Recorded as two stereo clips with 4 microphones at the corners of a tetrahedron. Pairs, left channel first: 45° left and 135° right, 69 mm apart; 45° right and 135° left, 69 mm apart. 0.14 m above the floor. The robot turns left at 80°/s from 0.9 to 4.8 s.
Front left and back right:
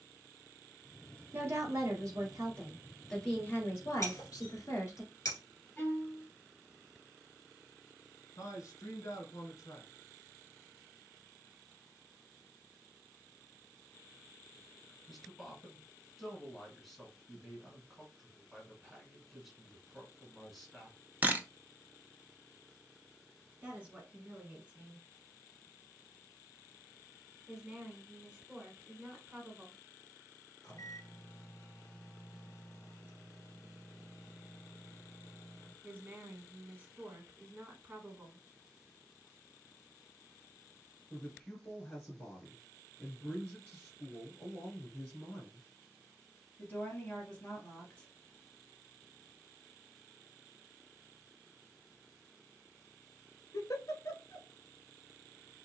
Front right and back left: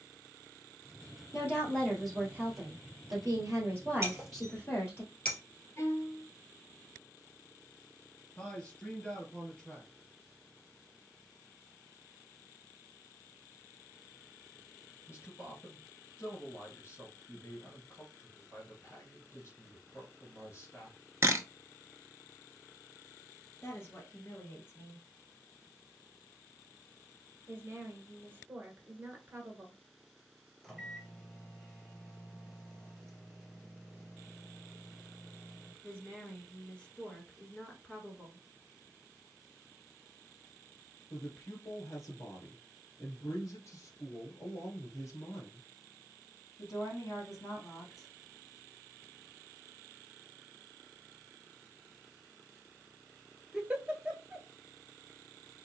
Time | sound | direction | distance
1.3 | a woman speaking | 80° right | 2 m
4.0 | breaking glass | 80° left | 1.7 m
5.8 | a violin | 10° right | 1.1 m
8.4 | a man speaking | 25° left | 2.5 m
15.1 | a man speaking | 45° right | 1.9 m
21.2 | a camera shutter | 165° left | 0.7 m
23.6 | a woman speaking | 75° right | 1.6 m
27.5 | a woman speaking | 160° left | 1.5 m
30.6 | a microwave | 40° left | 1.3 m
35.8 | a woman speaking | 100° right | 1.4 m
41.1 | a man speaking | 15° right | 2 m
46.6 | a woman speaking | 15° right | 3 m
53.5 | a giggle | 60° left | 0.9 m